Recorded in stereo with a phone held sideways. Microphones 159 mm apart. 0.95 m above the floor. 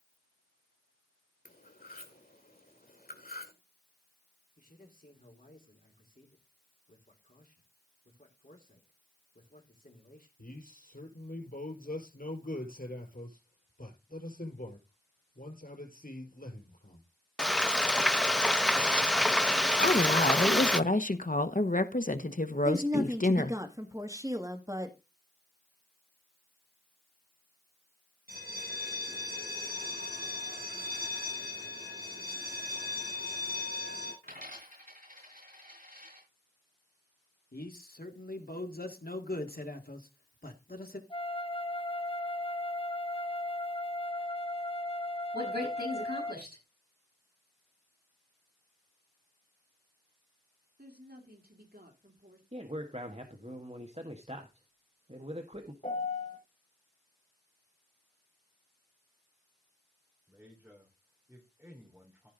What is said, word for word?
You should have seen how wisely I proceeded, with what caution, with what foresight, with what dissimulation. He certainly bodes us no good, said Athos, but let us embark. Once out at sea, let him come. Anyway, it was what I should call a representative roast beef dinner. There's nothing to be got from poor Sheila, but... He certainly bodes us no good, said Athos, but let us... Have... What great things accomplished! There's nothing to be got from poor... He had worked round half the room when he suddenly stopped, and with a quick... Major, if anyone tries...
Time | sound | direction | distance
1.4 | cutlery clinking | 75° left (ahead or behind) | 2.5 m
4.6 | a man speaking | 60° left (ahead or behind) | 3.5 m
10.4 | a man speaking | 70° left (ahead or behind) | 4.5 m
17.4 | frying | 5° left (ahead or behind) | 0.5 m
19.8 | a woman speaking | 60° left (ahead or behind) | 1.0 m
22.6 | a woman speaking | 20° right (ahead or behind) | 1.6 m
28.3 | a bell | 85° right | 8.5 m
34.2 | a dropped coin | 65° right (ahead or behind) | 7 m
37.5 | a man speaking | 75° left (ahead or behind) | 2 m
41.1 | a flute | 35° left (ahead or behind) | 1.2 m
45.3 | a woman speaking | 80° right | 10 m
50.8 | a woman speaking | 80° right | 2.5 m
52.5 | a man speaking | 45° right (ahead or behind) | 1.3 m
55.8 | a piano | 50° left (ahead or behind) | 4.5 m
60.3 | a man speaking | 15° right (ahead or behind) | 3.5 m